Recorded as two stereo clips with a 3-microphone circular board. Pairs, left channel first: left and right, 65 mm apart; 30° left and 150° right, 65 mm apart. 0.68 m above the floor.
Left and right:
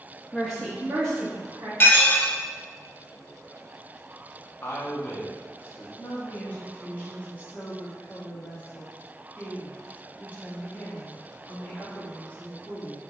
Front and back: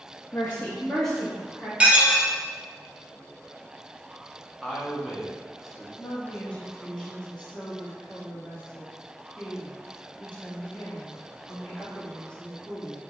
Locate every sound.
0.3 s a woman speaking: 25° left, 0.5 m; by 1.7 s 65° right, 1.5 m
1.8 s dishes clattering: 140° left, 0.7 m
4.6 s a man speaking: 125° left, 0.8 m
6.0 s a woman speaking: 80° left, 1.2 m